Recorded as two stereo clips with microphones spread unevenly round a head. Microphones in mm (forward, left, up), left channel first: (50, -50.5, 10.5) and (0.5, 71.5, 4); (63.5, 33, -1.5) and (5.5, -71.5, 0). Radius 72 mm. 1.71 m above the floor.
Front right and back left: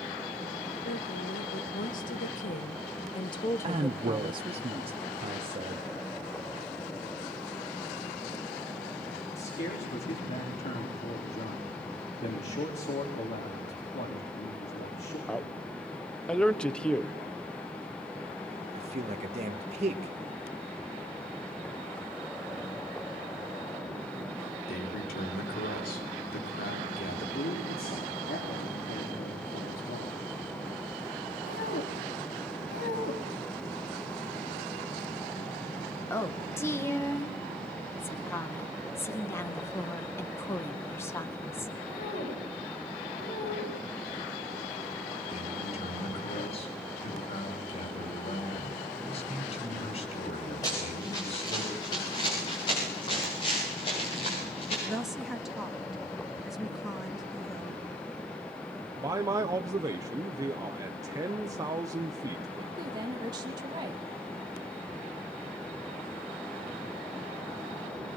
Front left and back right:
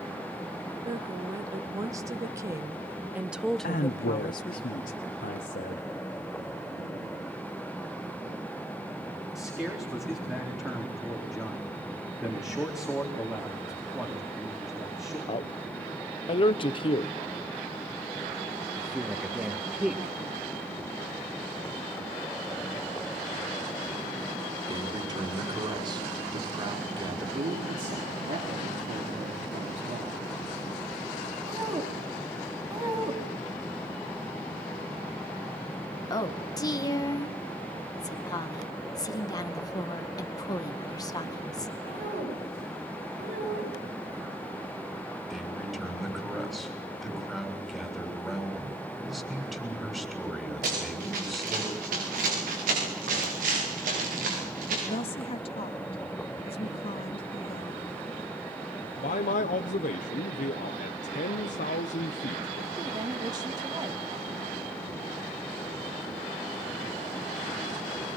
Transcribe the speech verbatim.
Urkel went at once to the king and told him and the palace was empty. Scarce was his back turned toward John, then the short sword allowed his plunge into his right I learned it here. I feel like a damn pig. They returned the caress with back again. Oh dear, said Pa, sitting down on the floor and pulling her stockings. They returned the caress to the ground, gathered around, listening to her story of David's story. Elsie had talked as we climbed the hill. By my observation, we are at ten thousand feet. Then it reached you today.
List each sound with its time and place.
0.8 s a woman speaking: 60° right, 2.5 m; by 4.6 s 95° left, 0.7 m
3.6 s a man speaking: 65° left, 1.0 m
9.3 s a man speaking: 30° right, 4.5 m
15.3 s a man speaking: 15° left, 1.3 m
18.7 s a man speaking: 160° left, 1.7 m
24.7 s a man speaking: 70° right, 4 m
27.4 s a man speaking: 100° right, 4.5 m
31.5 s a woman speaking: 60° right, 4.5 m
36.1 s a woman speaking: 5° left, 2 m
41.9 s a woman speaking: 105° right, 8 m
45.3 s a man speaking: 30° right, 7 m
50.6 s running footsteps: 135° right, 7.5 m; by 54.8 s 120° right, 11.5 m
54.9 s a woman speaking: 25° left, 2 m
59.0 s a man speaking: 50° left, 1.1 m
62.8 s a woman speaking: 175° left, 1.9 m